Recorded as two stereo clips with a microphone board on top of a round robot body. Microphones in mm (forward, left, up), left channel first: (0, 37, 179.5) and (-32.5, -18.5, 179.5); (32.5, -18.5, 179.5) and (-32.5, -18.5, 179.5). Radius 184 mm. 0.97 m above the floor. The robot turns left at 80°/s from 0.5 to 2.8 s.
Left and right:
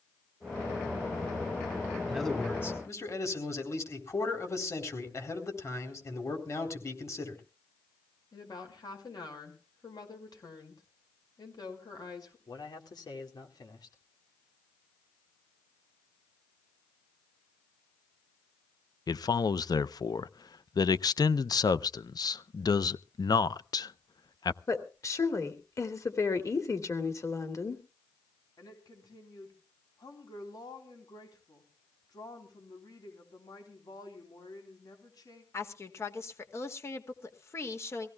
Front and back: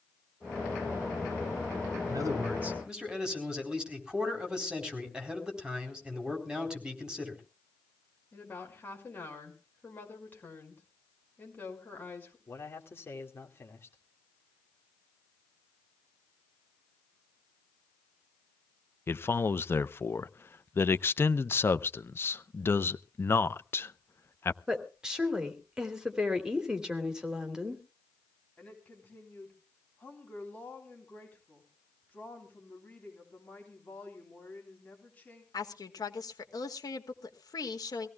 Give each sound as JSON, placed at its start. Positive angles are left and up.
{"t": 2.1, "sound": "a man speaking", "azimuth_deg": 160, "distance_m": 4.0}
{"t": 8.3, "sound": "a woman speaking", "azimuth_deg": 60, "distance_m": 5.5}
{"t": 12.5, "sound": "a man speaking", "azimuth_deg": 55, "distance_m": 2.5}
{"t": 19.1, "sound": "a man speaking", "azimuth_deg": 50, "distance_m": 0.6}
{"t": 24.7, "sound": "a woman speaking", "azimuth_deg": 100, "distance_m": 2.5}
{"t": 28.6, "sound": "a woman speaking", "azimuth_deg": 65, "distance_m": 3.5}
{"t": 35.5, "sound": "a woman speaking", "azimuth_deg": 15, "distance_m": 2.5}